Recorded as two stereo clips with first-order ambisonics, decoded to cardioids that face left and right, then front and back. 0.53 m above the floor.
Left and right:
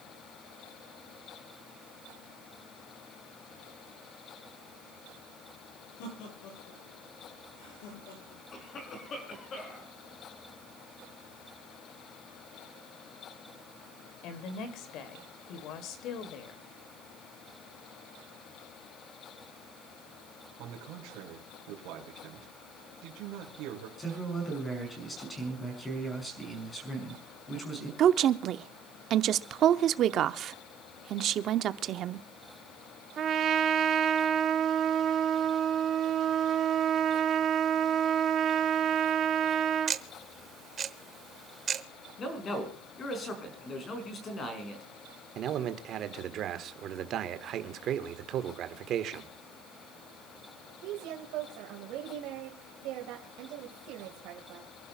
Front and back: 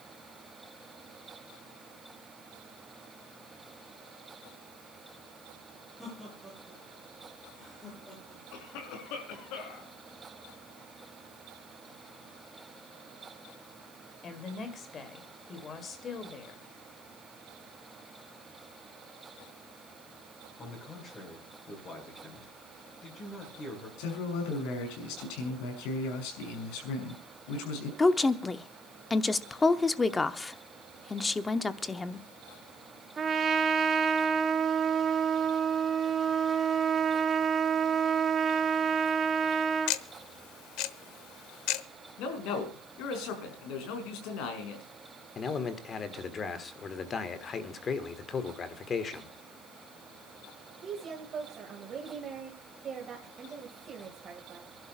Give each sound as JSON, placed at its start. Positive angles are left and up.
{"t": 6.0, "sound": "laughter", "azimuth_deg": 90, "distance_m": 10.0}
{"t": 8.5, "sound": "a cough", "azimuth_deg": 25, "distance_m": 6.0}
{"t": 14.2, "sound": "a woman speaking", "azimuth_deg": 60, "distance_m": 2.5}
{"t": 20.6, "sound": "a man speaking", "azimuth_deg": -65, "distance_m": 4.5}
{"t": 24.0, "sound": "a man speaking", "azimuth_deg": 10, "distance_m": 6.5}
{"t": 28.0, "sound": "a woman speaking", "azimuth_deg": -65, "distance_m": 0.8}
{"t": 33.2, "sound": "a trumpet", "azimuth_deg": -125, "distance_m": 1.1}
{"t": 39.9, "sound": "ticking", "azimuth_deg": -25, "distance_m": 0.8}
{"t": 42.2, "sound": "a man speaking", "azimuth_deg": 25, "distance_m": 5.0}
{"t": 45.4, "sound": "a man speaking", "azimuth_deg": -55, "distance_m": 1.5}
{"t": 50.8, "sound": "a woman speaking", "azimuth_deg": -115, "distance_m": 2.0}